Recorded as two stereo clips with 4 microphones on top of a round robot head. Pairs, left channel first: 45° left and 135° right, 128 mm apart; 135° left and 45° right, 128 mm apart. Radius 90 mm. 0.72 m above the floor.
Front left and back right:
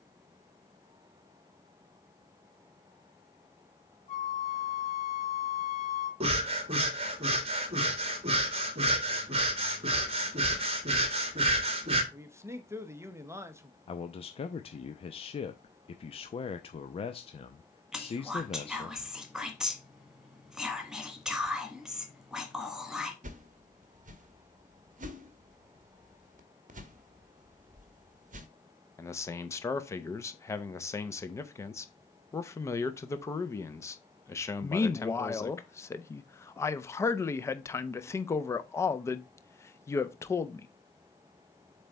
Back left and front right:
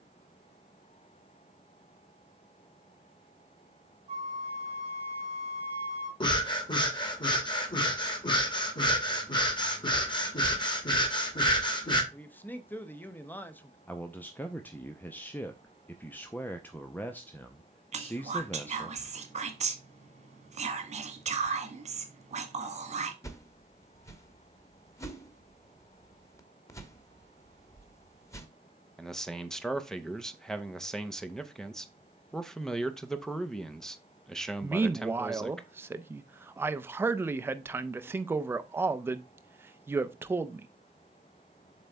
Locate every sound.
4.1 s a flute: 5° left, 1.3 m
6.2 s breathing: 175° right, 1.5 m
12.1 s a man speaking: 170° right, 0.9 m
13.9 s a man speaking: 65° left, 0.6 m
17.9 s whispering: 55° right, 1.6 m
23.2 s a whoosh: 155° right, 1.1 m
29.0 s a man speaking: 55° left, 0.8 m
34.6 s a man speaking: 5° left, 0.6 m